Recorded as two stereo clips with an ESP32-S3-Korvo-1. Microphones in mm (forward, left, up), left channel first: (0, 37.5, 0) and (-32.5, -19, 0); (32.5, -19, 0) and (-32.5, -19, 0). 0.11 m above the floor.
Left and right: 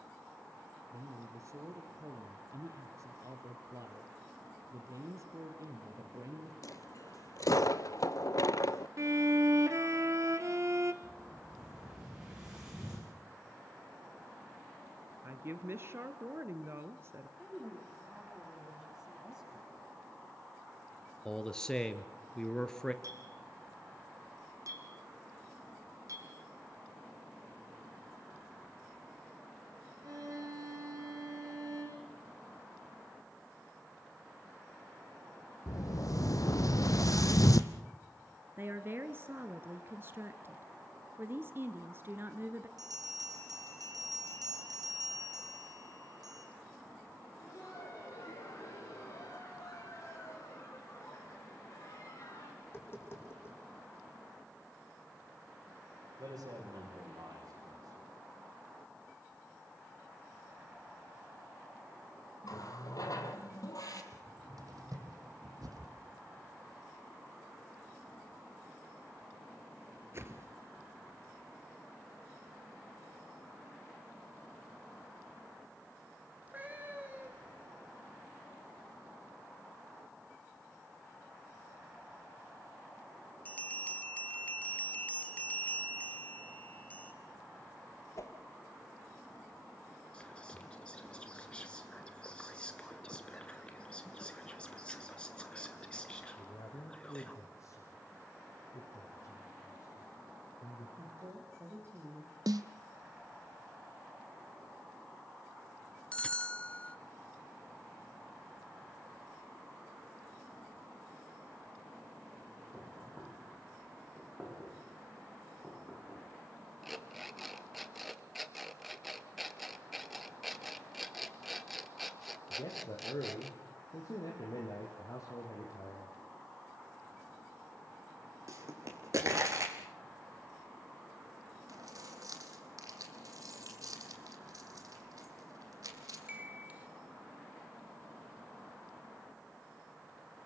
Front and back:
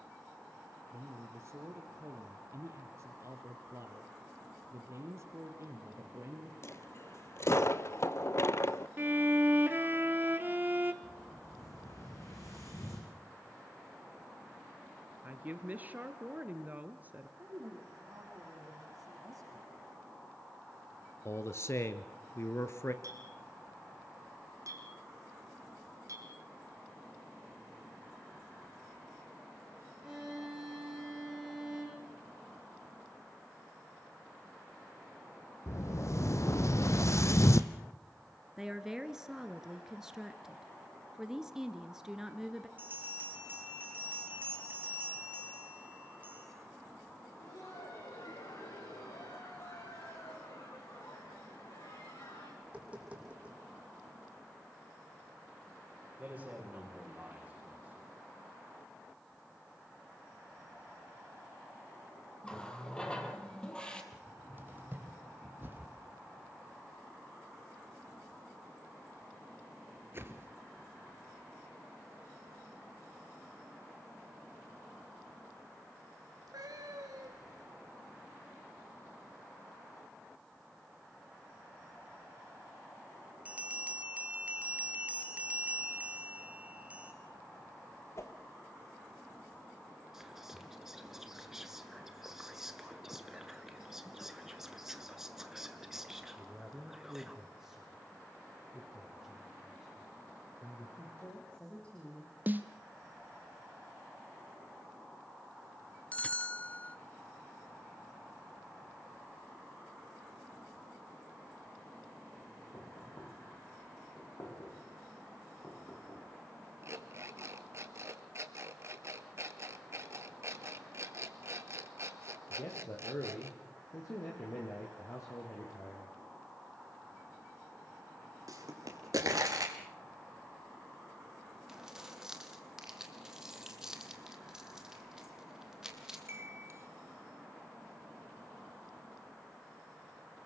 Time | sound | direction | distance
0.9 | a man speaking | 145° right | 2.5 m
6.6 | a dropped coin | 40° left | 0.6 m
9.0 | a violin | 130° right | 1.0 m
11.0 | an explosion | 40° right | 6.5 m
15.2 | a woman speaking | 135° right | 1.6 m
17.4 | a woman speaking | 160° left | 7 m
21.2 | a man speaking | 15° right | 1.5 m
23.0 | a clink | 150° right | 3.5 m
30.0 | a violin | 100° right | 5.5 m
35.7 | an explosion | 35° left | 1.1 m
38.6 | a woman speaking | 105° right | 1.6 m
42.8 | a bell | 120° right | 6 m
47.2 | laughter | 15° left | 9 m
52.6 | tapping | 115° left | 5.5 m
56.2 | a man speaking | 115° right | 8 m
62.4 | a running tap | 75° left | 2.5 m
64.1 | a cupboard door | 125° right | 4 m
70.1 | a whoosh | 145° right | 1.6 m
76.5 | a cat meowing | 175° left | 2.5 m
83.5 | a bell | 120° left | 2 m
88.2 | a whoosh | 35° left | 1.9 m
90.1 | whispering | 110° left | 1.1 m
96.3 | a man speaking | 95° left | 4.5 m
101.0 | a woman speaking | 75° right | 5 m
102.5 | a snare drum | 120° right | 1.2 m
106.1 | a bell | 20° left | 0.6 m
112.7 | knocking | 40° right | 10 m
116.8 | an alarm clock | 150° left | 1.2 m
122.5 | a man speaking | 30° left | 4 m
128.5 | a pop | 155° right | 4 m
131.7 | keys jangling | 100° right | 2.5 m
136.3 | a chime | 175° right | 1.6 m